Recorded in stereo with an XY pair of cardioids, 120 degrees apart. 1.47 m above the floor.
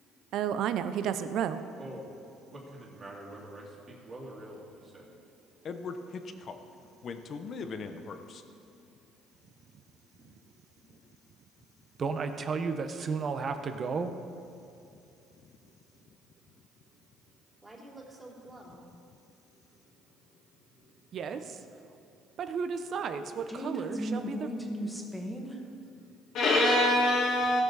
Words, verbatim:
Oh, I know, he doesn't row. Oh, but can it matter whether I speak well or ill? He said. Edward Hitchcock went to live in Amherst. Don't I tell you that soon I'll have to go? Why do you look so glum? Yes, but who decides what color shall be the... to New Spain?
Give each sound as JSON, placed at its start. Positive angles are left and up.
{"t": 0.3, "sound": "a woman speaking", "azimuth_deg": -65, "distance_m": 0.5}
{"t": 1.8, "sound": "a man speaking", "azimuth_deg": -25, "distance_m": 2.5}
{"t": 5.7, "sound": "a man speaking", "azimuth_deg": 45, "distance_m": 0.8}
{"t": 12.0, "sound": "a man speaking", "azimuth_deg": -35, "distance_m": 0.8}
{"t": 17.6, "sound": "a woman speaking", "azimuth_deg": -10, "distance_m": 3.0}
{"t": 21.1, "sound": "a woman speaking", "azimuth_deg": -45, "distance_m": 0.8}
{"t": 23.5, "sound": "a woman speaking", "azimuth_deg": 5, "distance_m": 1.6}
{"t": 26.4, "sound": "a violin", "azimuth_deg": 70, "distance_m": 1.8}